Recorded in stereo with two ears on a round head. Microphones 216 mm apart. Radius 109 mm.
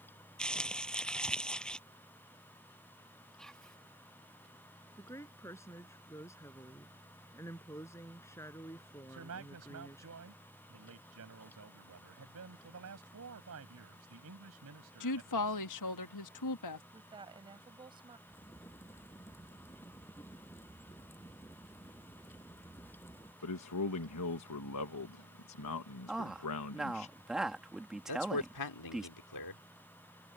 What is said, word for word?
The great personage rose heavily, an imposing, shadowy form. Sir Magnus Mountjoy, the late General's elder brother, had been, for the last four or five years, the English minister. Jude Foley shouldered his tool belt with that ineffable smile. But its rolling hills were leveled, its mountains ah, were ground. Now that would be telling. That's worth patenting, he declared.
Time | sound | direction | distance
0.4 | crumpling | 5° left (ahead or behind) | ?
3.4 | whispering | centre (ahead or behind) | ?
5.0 | a woman speaking | 10° left (ahead or behind) | ?
9.1 | a man speaking | 60° right (ahead or behind) | ?
15.0 | a woman speaking | 85° left | ?
16.9 | a woman speaking | 20° right (ahead or behind) | ?
18.3 | a crack | 10° left (ahead or behind) | ?
23.4 | a man speaking | 75° left (ahead or behind) | ?
26.1 | a man speaking | centre (ahead or behind) | ?
28.1 | a man speaking | 85° left | ?